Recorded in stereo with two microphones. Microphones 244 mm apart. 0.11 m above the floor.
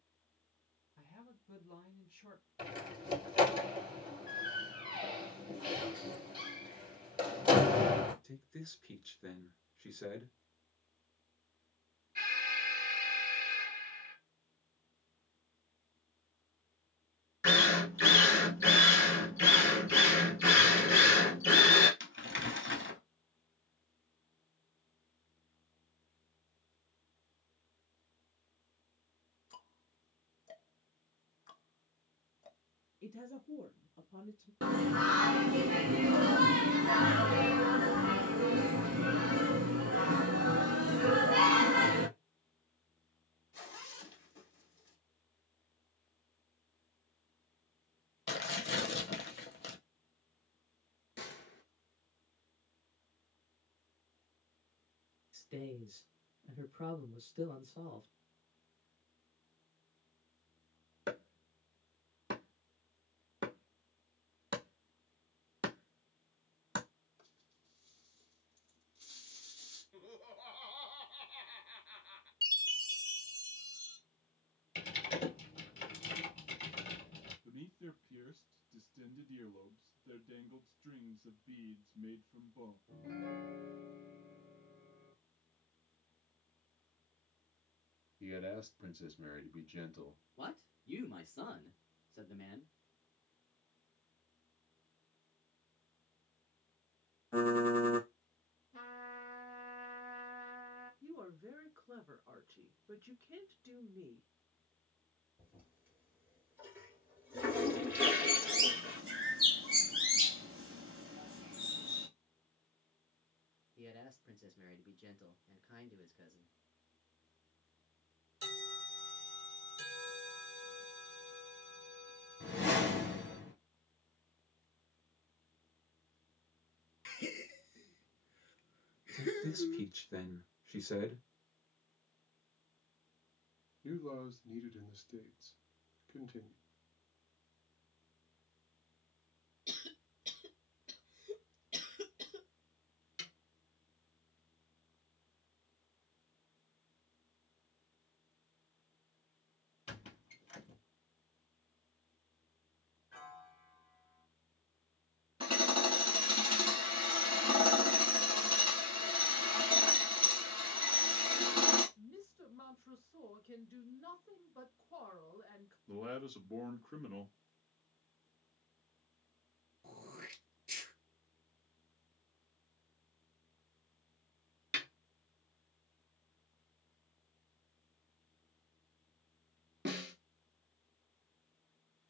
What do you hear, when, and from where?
1.0 s a woman speaking: 40° left (ahead or behind), 2 m
2.6 s a door slam: 20° right (ahead or behind), 1.5 m
8.2 s a man speaking: 5° left (ahead or behind), 1.1 m
12.2 s an alarm: 35° right (ahead or behind), 2.5 m
17.4 s a drill: 10° left (ahead or behind), 1.6 m
22.0 s crumpling: 50° right (ahead or behind), 1.3 m
29.5 s ticking: 30° left (ahead or behind), 0.6 m
33.0 s a woman speaking: 30° left (ahead or behind), 2.0 m
34.6 s singing: 80° right, 0.5 m
43.5 s a zipper: 50° left (ahead or behind), 1.6 m
48.3 s tearing paper: 50° left (ahead or behind), 0.9 m
51.2 s a gunshot: 50° left (ahead or behind), 1.1 m
55.3 s a man speaking: 25° right (ahead or behind), 1.7 m
61.1 s chopping: 50° right (ahead or behind), 1.0 m
67.2 s a rattle: 25° right (ahead or behind), 1.5 m
69.9 s laughter: 5° right (ahead or behind), 1.2 m
72.4 s a chime: 15° right (ahead or behind), 1.2 m
74.8 s typing on a keyboard: 25° left (ahead or behind), 2 m
77.4 s a man speaking: 20° right (ahead or behind), 1.4 m
82.9 s a piano: 45° right (ahead or behind), 1.2 m
88.2 s a man speaking: 30° right (ahead or behind), 1.5 m
90.4 s a man speaking: 20° left (ahead or behind), 1.8 m
97.3 s typing on a keyboard: 10° left (ahead or behind), 1.4 m
98.7 s a trumpet: 30° left (ahead or behind), 1.7 m
101.0 s a woman speaking: 10° right (ahead or behind), 1.1 m
105.4 s a toilet flushing: 10° right (ahead or behind), 1.3 m
108.0 s a bird: 60° right (ahead or behind), 0.7 m
113.8 s a man speaking: 5° right (ahead or behind), 1.9 m
118.4 s a bell: 60° right (ahead or behind), 0.5 m
122.4 s a whoosh: 50° left (ahead or behind), 1.8 m
127.0 s a gasp: 55° left (ahead or behind), 0.6 m
129.1 s a man speaking: 15° left (ahead or behind), 1.3 m
133.8 s a man speaking: 25° left (ahead or behind), 1.3 m
139.7 s a cough: 35° right (ahead or behind), 1.2 m
143.2 s a snare drum: 15° right (ahead or behind), 1.5 m
149.9 s a squeak: 25° left (ahead or behind), 1.9 m
153.1 s a piano: 10° right (ahead or behind), 1.9 m
155.4 s hammering: 20° right (ahead or behind), 1.6 m
162.0 s a woman speaking: 10° left (ahead or behind), 1.5 m
165.9 s a man speaking: centre (ahead or behind), 1.2 m
169.8 s throat clearing: 40° right (ahead or behind), 0.6 m
174.7 s a snare drum: 45° right (ahead or behind), 0.8 m
179.8 s a snare drum: 50° right (ahead or behind), 0.9 m